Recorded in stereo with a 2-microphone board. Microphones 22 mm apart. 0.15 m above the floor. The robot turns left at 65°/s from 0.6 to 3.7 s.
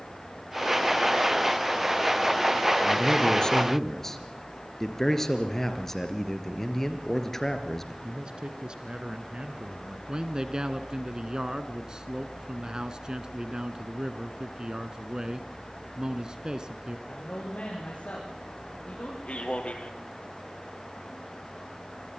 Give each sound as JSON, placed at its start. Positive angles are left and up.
{"t": 2.8, "sound": "a man speaking", "azimuth_deg": 75, "distance_m": 3.0}
{"t": 8.0, "sound": "a man speaking", "side_deg": -45, "distance_m": 2.0}
{"t": 10.1, "sound": "a man speaking", "side_deg": -35, "distance_m": 1.3}
{"t": 17.1, "sound": "a woman speaking", "side_deg": 80, "distance_m": 7.5}
{"t": 19.3, "sound": "a man speaking", "side_deg": 70, "distance_m": 3.5}